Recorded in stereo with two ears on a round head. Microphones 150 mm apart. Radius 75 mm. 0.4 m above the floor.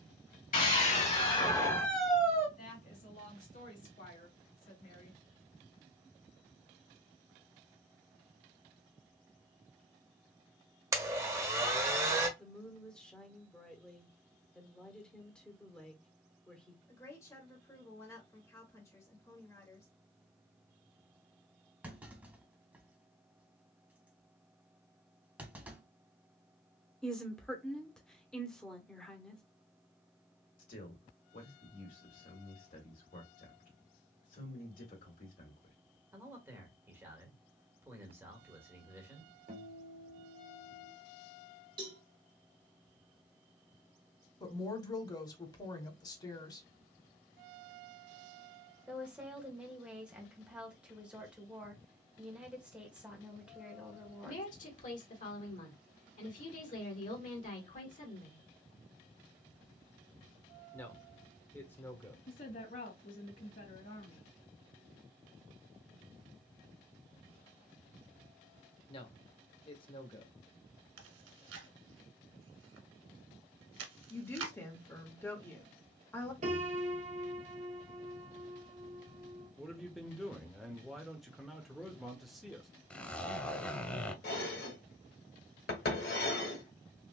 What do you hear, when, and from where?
0.5 s a scream: 50° left (ahead or behind), 2.5 m; by 2.5 s 20° right (ahead or behind), 1.7 m
2.6 s a woman speaking: 45° left (ahead or behind), 2.5 m
10.9 s a blender: 20° right (ahead or behind), 1.0 m
12.4 s a woman speaking: 5° left (ahead or behind), 1.0 m
16.9 s a woman speaking: 20° left (ahead or behind), 1.8 m
21.8 s a clunk: 10° right (ahead or behind), 1.2 m
27.0 s a woman speaking: 5° left (ahead or behind), 0.9 m
30.6 s a man speaking: 50° left (ahead or behind), 2.0 m
36.1 s a man speaking: 15° right (ahead or behind), 1.4 m
39.5 s a guitar: 55° right (ahead or behind), 1.4 m
41.8 s a cowbell: 25° right (ahead or behind), 1.2 m
44.4 s a woman speaking: 25° left (ahead or behind), 1.2 m
48.9 s a woman speaking: 5° right (ahead or behind), 1.3 m
54.2 s a woman speaking: 50° left (ahead or behind), 1.6 m
60.7 s a man speaking: 15° left (ahead or behind), 0.9 m
62.3 s a woman speaking: 50° left (ahead or behind), 2.5 m
68.9 s a man speaking: 30° left (ahead or behind), 0.9 m
71.0 s chewing: 90° right, 1.3 m
74.1 s a woman speaking: 15° left (ahead or behind), 1.3 m
76.4 s a piano: 45° right (ahead or behind), 1.3 m
79.6 s a man speaking: centre (ahead or behind), 0.8 m
82.9 s a zipper: 10° left (ahead or behind), 0.7 m
84.2 s dishes clattering: 65° left (ahead or behind), 1.6 m